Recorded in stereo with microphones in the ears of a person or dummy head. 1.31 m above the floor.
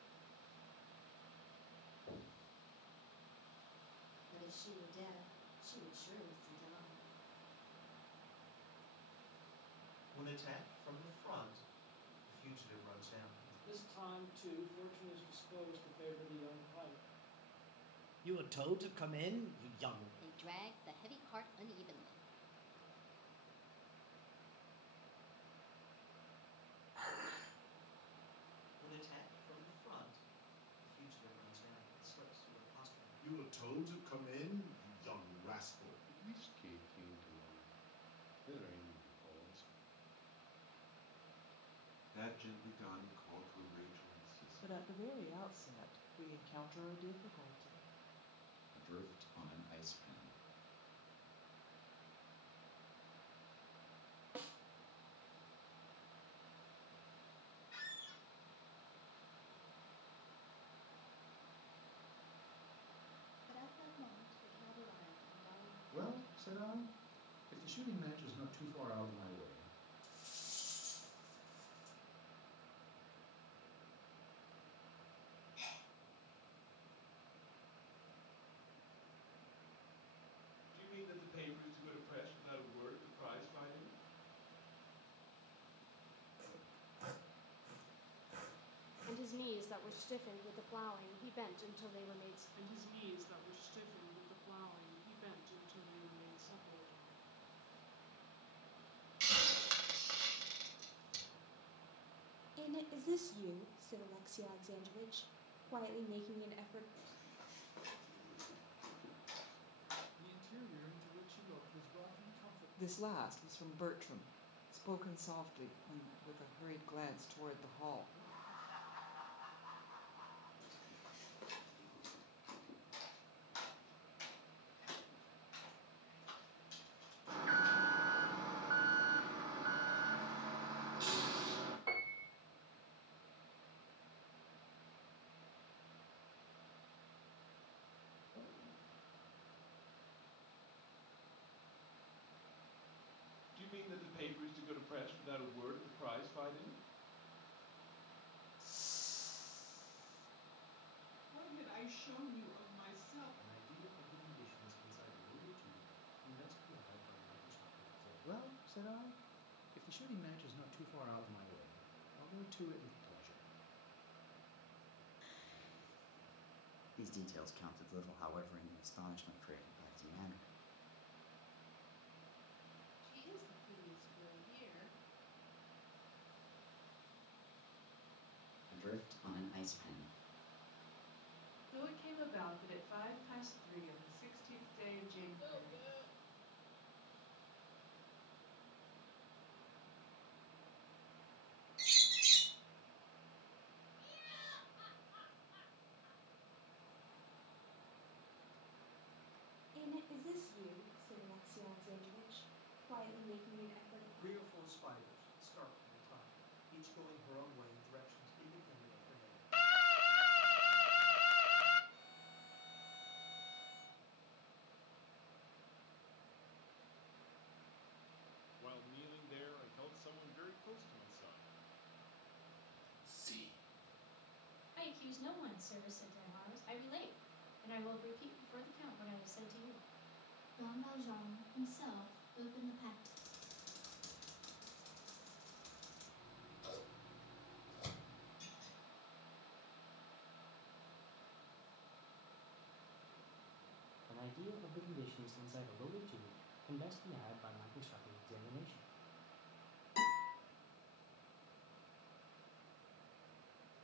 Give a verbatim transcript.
But if she were dead, she would surely see dawn. When attacked from the front, the fugitive runs down. This time, too, fortune is disposed to favor the young pilot. You were told to come in, you young... They dragged the heavy cart unevenly. When attacked from the front, the fugitive runs down and slips through a postern. You were told to come in, you young rascal. At least Kate came to mind. There ain't any cause. That gently done called for Rachel and Sissy. But at the very outset, we encounter a difficulty. Adrift on an ice pan. But at that moment, the cab arrived and Darwin... Well, said I, if the shooting match is not too far out of my way. Do you mean that the paper is too good a press without a word of the prize fighting? And his knees that were stiffened with the plowing, he bent until they were made supple. And his knees that were stiffened with the plowing, he bent until they were made supple again. Anna, is this you? Said Alexey Alexandrovich, quietly making an effort. The interior into which he looked was rough and comfortable. This last was from Bertram, spoken softly and with a hurried glance toward the hall. Do you mean that the paper is too good a press without a word of the prize fighting? What had I shown you of myself? An idea of the conditions inside the movie tube commenced to be had by my perspective. Well, said I, if the shooting match is not too far out of my way, I'll go to it with pleasure. These details counted little, however, in the astonishment created by his manner. She is the prettiest girl here. Adrift on an ice pan. So it came about that at five past three on the sixteenth day of January, Anna, is this you? Said Alexey Alexandrovich, quietly making an effort. Three or four spiders, stark in time, each going her own way in directions independent of her neighbor. While kneeling there, I held someone very close to my side. See. I accuse no one, sir, said Gerhardt. I relate, and I will repeat before the count what I have said to you. Don Valjean himself opened the packet. An idea of the conditions inside a lowly tube can best be had by my constructive examination.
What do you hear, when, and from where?
2.1 s knocking: 60° left (ahead or behind), 6 m
4.3 s a woman speaking: 70° left (ahead or behind), 3 m
10.1 s a man speaking: 90° left, 5 m
13.7 s a man speaking: 5° left (ahead or behind), 2 m
18.2 s a man speaking: 40° right (ahead or behind), 0.6 m
20.2 s a woman speaking: 5° right (ahead or behind), 0.8 m
26.9 s dishes clattering: 15° right (ahead or behind), 2.5 m
28.8 s a man speaking: 75° left (ahead or behind), 5 m
33.2 s a man speaking: 70° left (ahead or behind), 4 m
36.1 s a man speaking: centre (ahead or behind), 1.4 m
42.1 s a man speaking: 85° left, 5.5 m
44.6 s a woman speaking: 25° left (ahead or behind), 0.8 m
48.7 s a man speaking: 50° left (ahead or behind), 2.5 m
54.4 s a snare drum: 15° right (ahead or behind), 0.5 m
57.7 s a squeak: 20° left (ahead or behind), 2.5 m
63.5 s a woman speaking: 50° left (ahead or behind), 1.3 m
65.9 s a man speaking: 15° right (ahead or behind), 1.3 m
70.0 s a rattle: 90° left, 5.5 m
75.6 s a sneeze: 50° left (ahead or behind), 4.5 m
80.7 s a man speaking: 85° left, 4.5 m
86.4 s sawing: 40° right (ahead or behind), 0.8 m
89.1 s a woman speaking: 15° left (ahead or behind), 0.7 m
92.6 s a woman speaking: 75° right (ahead or behind), 1.1 m
99.2 s a hiss: 65° right (ahead or behind), 1.3 m
102.6 s a woman speaking: 20° right (ahead or behind), 0.9 m
107.0 s footsteps: 25° left (ahead or behind), 2.0 m; by 110.1 s 70° left (ahead or behind), 3.5 m
110.2 s a man speaking: 55° right (ahead or behind), 0.6 m
112.8 s a woman speaking: 35° left (ahead or behind), 0.7 m
118.2 s laughter: 75° left (ahead or behind), 0.9 m
120.6 s footsteps: 45° left (ahead or behind), 1.7 m; by 127.9 s 70° left (ahead or behind), 5.5 m
127.3 s an alarm: 25° right (ahead or behind), 1.0 m
131.9 s a piano: 20° right (ahead or behind), 0.9 m
138.3 s a toilet flushing: 40° left (ahead or behind), 3 m
143.6 s a man speaking: centre (ahead or behind), 2 m
148.6 s a whoosh: 85° left, 0.9 m
151.3 s a woman speaking: 75° left (ahead or behind), 5 m
153.4 s a man speaking: 80° left, 1.9 m
158.2 s a man speaking: 55° left (ahead or behind), 0.7 m
165.2 s whispering: 45° left (ahead or behind), 0.6 m
167.0 s a man speaking: 60° left (ahead or behind), 0.9 m
173.0 s a woman speaking: 50° left (ahead or behind), 2 m
178.7 s a man speaking: 65° left (ahead or behind), 2.5 m
181.7 s a woman speaking: 75° left (ahead or behind), 3 m
185.1 s a child speaking: 40° left (ahead or behind), 3 m
191.8 s a bird: 55° right (ahead or behind), 1.2 m
194.0 s laughter: 85° left, 5.5 m
199.8 s a woman speaking: 30° right (ahead or behind), 1.6 m
204.2 s a man speaking: 80° left, 3 m
209.5 s a scream: 80° left, 0.7 m
211.9 s a violin: 60° left (ahead or behind), 3 m
218.6 s a man speaking: 50° left (ahead or behind), 0.8 m
222.7 s whispering: 20° right (ahead or behind), 1.2 m
224.8 s a woman speaking: 50° left (ahead or behind), 2.5 m
230.6 s a woman speaking: 50° left (ahead or behind), 3.5 m
233.1 s typing on a keyboard: 35° left (ahead or behind), 1.9 m
236.2 s scissors: 50° left (ahead or behind), 4 m
238.4 s a clunk: 60° left (ahead or behind), 5.5 m
244.1 s a man speaking: 25° right (ahead or behind), 0.7 m
250.0 s a guitar: 55° left (ahead or behind), 3.5 m